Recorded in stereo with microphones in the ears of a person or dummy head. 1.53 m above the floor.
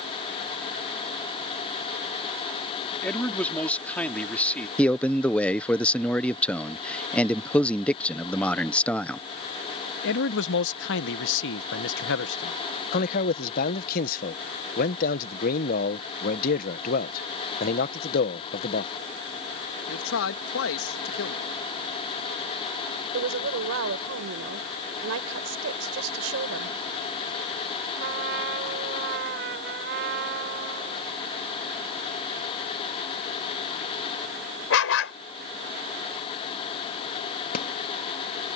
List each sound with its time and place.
3.0 s a man speaking: 5° left (ahead or behind)
4.8 s a man speaking: 5° left (ahead or behind)
10.0 s a man speaking: 70° left (ahead or behind)
12.9 s a man speaking: 50° left (ahead or behind)
19.9 s a man speaking: 75° left (ahead or behind)
23.1 s a woman speaking: 85° right
28.0 s a trumpet: 65° right (ahead or behind)
34.7 s a dog barking: 70° left (ahead or behind)
37.5 s a rattle: 50° left (ahead or behind)